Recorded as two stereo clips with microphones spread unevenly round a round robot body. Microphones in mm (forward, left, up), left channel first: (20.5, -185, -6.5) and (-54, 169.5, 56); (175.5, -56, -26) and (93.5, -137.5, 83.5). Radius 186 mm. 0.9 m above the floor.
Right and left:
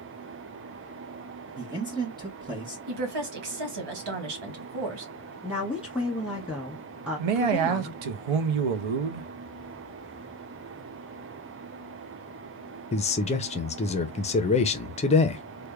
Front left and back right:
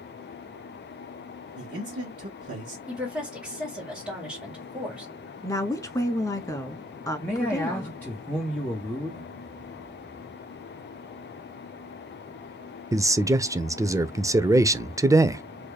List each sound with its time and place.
1.6 s a man speaking: 175° right, 0.9 m
2.9 s a woman speaking: 100° left, 1.5 m
5.4 s a woman speaking: 10° left, 1.4 m
7.2 s a man speaking: 95° left, 0.7 m
12.9 s a man speaking: 20° right, 0.6 m